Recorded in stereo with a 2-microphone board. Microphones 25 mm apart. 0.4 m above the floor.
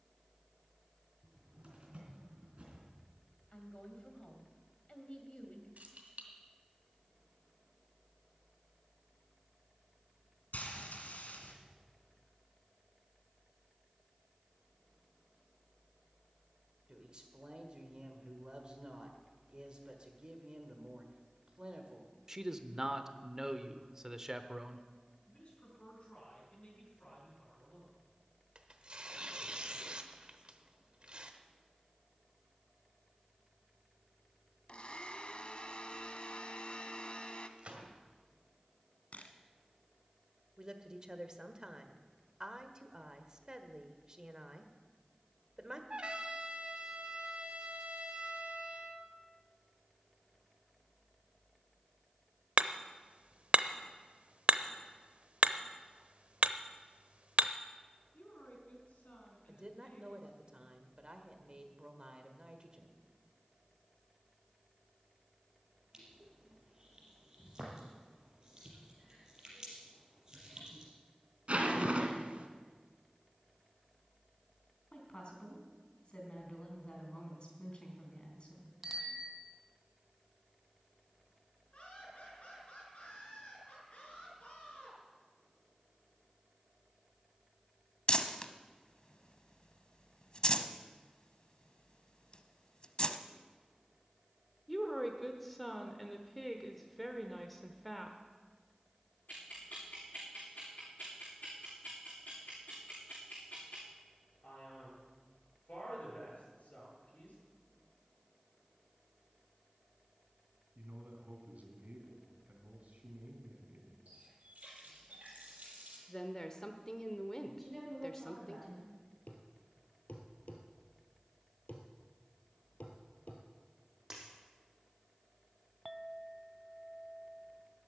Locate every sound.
1.2 s a cupboard door: 45° right (ahead or behind), 3.5 m
3.5 s a woman speaking: 50° left (ahead or behind), 2.5 m
5.8 s keys jangling: 70° right (ahead or behind), 2.0 m
10.5 s frying: 80° left, 2.0 m
16.9 s a man speaking: 35° right (ahead or behind), 1.7 m
22.3 s a man speaking: 20° right (ahead or behind), 0.8 m
25.3 s a man speaking: 50° left (ahead or behind), 5 m
28.6 s tearing paper: 40° right (ahead or behind), 1.0 m
34.7 s a blender: 45° left (ahead or behind), 0.9 m
37.6 s a gunshot: 45° right (ahead or behind), 2.5 m
39.1 s a camera shutter: 70° left (ahead or behind), 1.3 m
40.6 s a woman speaking: 30° right (ahead or behind), 1.2 m
45.9 s a trumpet: 40° right (ahead or behind), 1.5 m
52.6 s hammering: 50° right (ahead or behind), 0.5 m
58.1 s a woman speaking: 70° left (ahead or behind), 4 m
59.5 s a woman speaking: 35° right (ahead or behind), 1.6 m
65.9 s crushing: 25° right (ahead or behind), 4.5 m
71.5 s a zipper: 55° right (ahead or behind), 1.7 m
74.9 s a woman speaking: 40° left (ahead or behind), 3.5 m
78.8 s a bicycle bell: 15° right (ahead or behind), 2.5 m
81.7 s laughter: 55° left (ahead or behind), 6 m
88.1 s crumpling: 35° left (ahead or behind), 0.8 m
94.7 s a woman speaking: 5° left (ahead or behind), 1.0 m
99.3 s ticking: 70° left (ahead or behind), 7 m
104.4 s a man speaking: 70° left (ahead or behind), 7.5 m
110.8 s a man speaking: 75° right (ahead or behind), 3 m
114.0 s a running tap: 65° right (ahead or behind), 7 m
116.1 s a woman speaking: 25° left (ahead or behind), 0.9 m
117.6 s a woman speaking: 5° left (ahead or behind), 7 m
119.3 s a thud: 75° left (ahead or behind), 2 m
124.1 s a dropped coin: 20° right (ahead or behind), 3.5 m
125.8 s a clink: centre (ahead or behind), 0.5 m